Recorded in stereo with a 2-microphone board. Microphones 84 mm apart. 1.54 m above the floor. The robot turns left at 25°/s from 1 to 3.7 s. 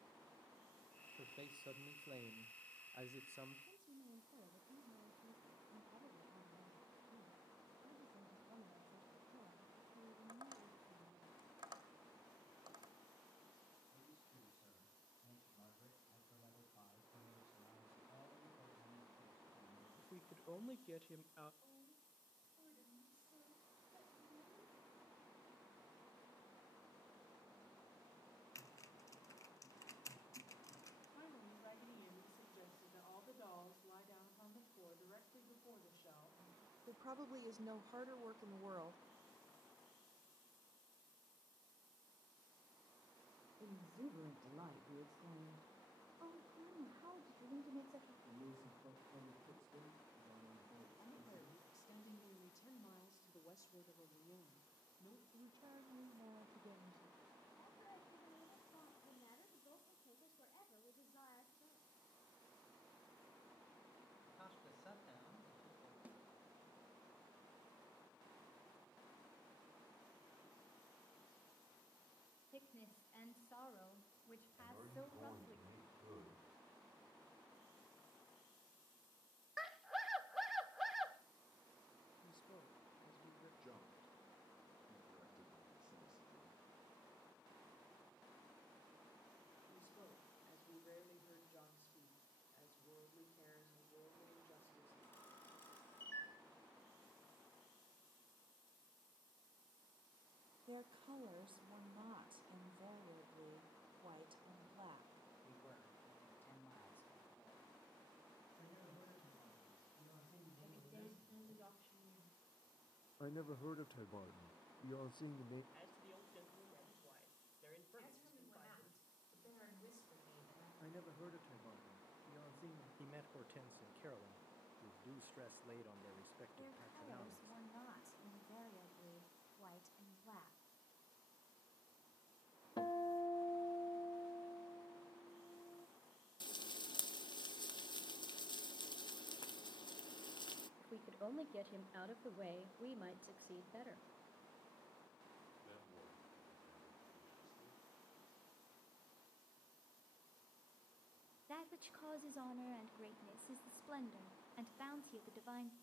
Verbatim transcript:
Her face suddenly flamed, as if some... Once you may infer that these molecules are compatible on the level of speed, Ferguson has formulated a plan to create a new electron wave. It is true, sir. Thanks, Margaret. After level five, he neutralized all important mutations. If we could only get him out... That all the dolls lie down upon the floor directly before the shelf. There probably is no harder work in the world. In exuberant delight, he exclaimed, "Oh, Granny, how did you learn to make such a..." The news and folk from the footstool, on the prairie, extending nearly ten miles to the westward of Lyon, note the returning now to Genji. After I've given a little thought to the matter, the boat will take us wherever we desire to go. Kashka sat down and took over. Sickness and sorrow, which pass so roughly. He spoke as we were jumped. He corrected my cynicism. He spoke as we rarely heard John speak. As worldly cares and worldly injustice. Their colors were not invariably white and black. We were within ten miles of the pole. I never heard of Tybarton. Beyond seeing the name. As to the old gentleman and his wife, their infirmities confided. The Baron whispered me that I never heard of Tybarton. He met Hortense and Carolyn, with due stress laid on their respective patronymics. Their colors were not invariably white and black. If we could only get him out of the way, we might succeed better. That which causes honor and greatness is the splendor and bounty of the divine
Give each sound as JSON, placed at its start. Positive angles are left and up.
{"t": 1.2, "sound": "a man speaking", "azimuth_deg": -95, "distance_m": 1.0}
{"t": 3.7, "sound": "a woman speaking", "side_deg": -80, "distance_m": 1.0}
{"t": 10.3, "sound": "tapping", "side_deg": -55, "distance_m": 2.0}
{"t": 13.9, "sound": "a man speaking", "side_deg": 40, "distance_m": 9.0}
{"t": 20.0, "sound": "a woman speaking", "side_deg": 5, "distance_m": 0.7}
{"t": 21.6, "sound": "a woman speaking", "side_deg": -15, "distance_m": 7.0}
{"t": 28.6, "sound": "typing on a keyboard", "side_deg": 40, "distance_m": 0.8}
{"t": 31.1, "sound": "a woman speaking", "side_deg": 55, "distance_m": 3.0}
{"t": 36.9, "sound": "a woman speaking", "side_deg": -45, "distance_m": 0.7}
{"t": 43.6, "sound": "a woman speaking", "side_deg": -45, "distance_m": 1.1}
{"t": 48.2, "sound": "a man speaking", "side_deg": -40, "distance_m": 3.5}
{"t": 51.0, "sound": "a woman speaking", "side_deg": 45, "distance_m": 2.0}
{"t": 55.3, "sound": "a woman speaking", "side_deg": -65, "distance_m": 0.9}
{"t": 57.6, "sound": "a woman speaking", "side_deg": 50, "distance_m": 2.0}
{"t": 64.2, "sound": "a man speaking", "side_deg": 10, "distance_m": 2.5}
{"t": 66.0, "sound": "a snare drum", "side_deg": -15, "distance_m": 0.5}
{"t": 72.5, "sound": "a woman speaking", "side_deg": 25, "distance_m": 2.5}
{"t": 74.6, "sound": "a man speaking", "side_deg": -50, "distance_m": 5.0}
{"t": 79.6, "sound": "a scream", "side_deg": 0, "distance_m": 1.7}
{"t": 82.2, "sound": "a woman speaking", "side_deg": 65, "distance_m": 1.3}
{"t": 83.6, "sound": "a man speaking", "side_deg": -10, "distance_m": 2.0}
{"t": 89.7, "sound": "a woman speaking", "side_deg": 25, "distance_m": 5.0}
{"t": 95.0, "sound": "a camera shutter", "side_deg": 30, "distance_m": 7.0}
{"t": 100.7, "sound": "a woman speaking", "side_deg": -85, "distance_m": 1.2}
{"t": 105.4, "sound": "a man speaking", "side_deg": 20, "distance_m": 2.0}
{"t": 108.6, "sound": "a man speaking", "side_deg": 65, "distance_m": 10.0}
{"t": 110.6, "sound": "a woman speaking", "side_deg": -20, "distance_m": 8.0}
{"t": 113.2, "sound": "a man speaking", "side_deg": 65, "distance_m": 0.5}
{"t": 115.7, "sound": "a man speaking", "side_deg": 10, "distance_m": 2.5}
{"t": 118.0, "sound": "a woman speaking", "side_deg": 40, "distance_m": 7.5}
{"t": 120.8, "sound": "a man speaking", "side_deg": 25, "distance_m": 1.4}
{"t": 123.0, "sound": "a man speaking", "side_deg": -20, "distance_m": 0.6}
{"t": 126.6, "sound": "a woman speaking", "side_deg": 40, "distance_m": 2.0}
{"t": 132.8, "sound": "a guitar", "side_deg": 60, "distance_m": 0.9}
{"t": 136.4, "sound": "frying", "side_deg": 65, "distance_m": 0.5}
{"t": 140.8, "sound": "a woman speaking", "side_deg": -20, "distance_m": 1.0}
{"t": 145.6, "sound": "a man speaking", "side_deg": 60, "distance_m": 3.5}
{"t": 151.5, "sound": "a woman speaking", "side_deg": -20, "distance_m": 1.1}